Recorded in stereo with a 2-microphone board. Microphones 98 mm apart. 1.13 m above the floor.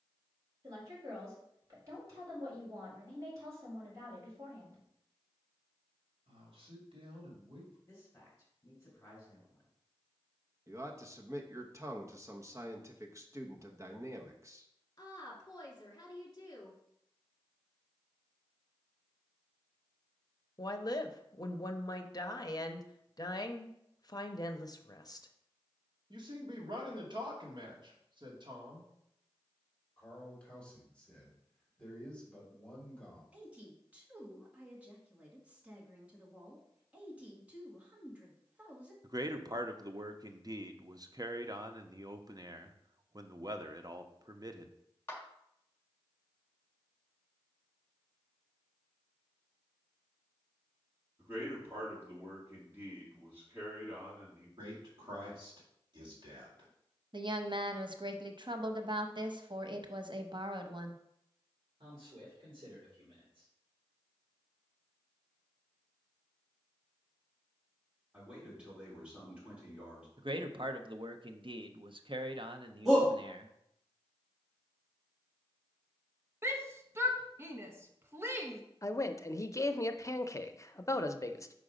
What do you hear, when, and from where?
0.6 s a woman speaking: 35° right (ahead or behind), 4.5 m
6.3 s a man speaking: 65° right (ahead or behind), 2.5 m
7.9 s a man speaking: 25° left (ahead or behind), 4 m
10.7 s a man speaking: 30° right (ahead or behind), 1.0 m
15.0 s a woman speaking: 40° left (ahead or behind), 2 m
20.6 s a woman speaking: 40° left (ahead or behind), 0.7 m
26.1 s a man speaking: 50° right (ahead or behind), 2.0 m
30.0 s a man speaking: 10° left (ahead or behind), 3.5 m
33.3 s a woman speaking: 15° right (ahead or behind), 2.0 m
39.0 s a man speaking: 40° right (ahead or behind), 0.6 m
45.1 s a clap: 25° left (ahead or behind), 1.5 m
51.2 s a man speaking: 25° right (ahead or behind), 3 m
54.6 s a man speaking: 50° right (ahead or behind), 2 m
57.1 s a woman speaking: 55° right (ahead or behind), 0.8 m
61.8 s a man speaking: 55° right (ahead or behind), 3 m
68.1 s a man speaking: 10° right (ahead or behind), 4 m
70.2 s a man speaking: 60° right (ahead or behind), 0.6 m
72.8 s a shout: 5° right (ahead or behind), 1.6 m
76.4 s a shout: 25° right (ahead or behind), 1.0 m
78.8 s a man speaking: 30° left (ahead or behind), 0.5 m